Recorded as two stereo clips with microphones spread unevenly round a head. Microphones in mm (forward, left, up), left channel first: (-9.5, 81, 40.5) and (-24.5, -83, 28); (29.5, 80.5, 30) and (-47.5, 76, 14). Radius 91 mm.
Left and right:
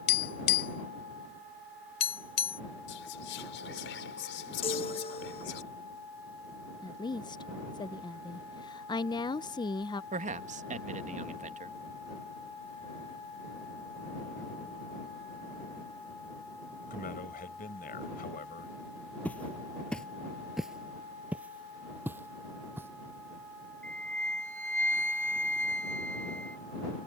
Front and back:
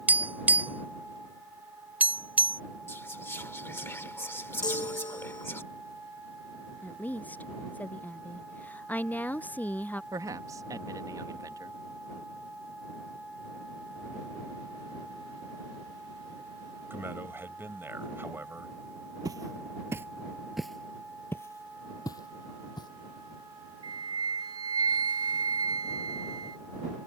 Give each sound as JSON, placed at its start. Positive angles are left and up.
{"t": 0.1, "sound": "tapping", "azimuth_deg": 115}
{"t": 2.9, "sound": "whispering", "azimuth_deg": 65}
{"t": 4.6, "sound": "a chime", "azimuth_deg": 25}
{"t": 6.8, "sound": "a woman speaking", "azimuth_deg": 70}
{"t": 10.1, "sound": "a man speaking", "azimuth_deg": -130}
{"t": 16.9, "sound": "a man speaking", "azimuth_deg": 120}
{"t": 19.2, "sound": "footsteps", "azimuth_deg": 155}
{"t": 23.8, "sound": "a flute", "azimuth_deg": 165}